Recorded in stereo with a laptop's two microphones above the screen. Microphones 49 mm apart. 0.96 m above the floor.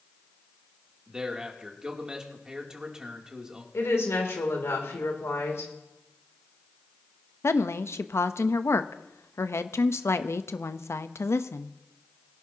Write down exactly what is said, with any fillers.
Thereafter, Gilgamesh prepared to return to his own. It is natural enough, he replied. Suddenly she paused in her work. Her head turned slightly to one side to listen.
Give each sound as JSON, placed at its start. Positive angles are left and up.
{"t": 1.1, "sound": "a man speaking", "side_deg": -15, "distance_m": 3.0}
{"t": 3.7, "sound": "a woman speaking", "side_deg": 70, "distance_m": 3.0}
{"t": 7.4, "sound": "a woman speaking", "side_deg": 65, "distance_m": 0.8}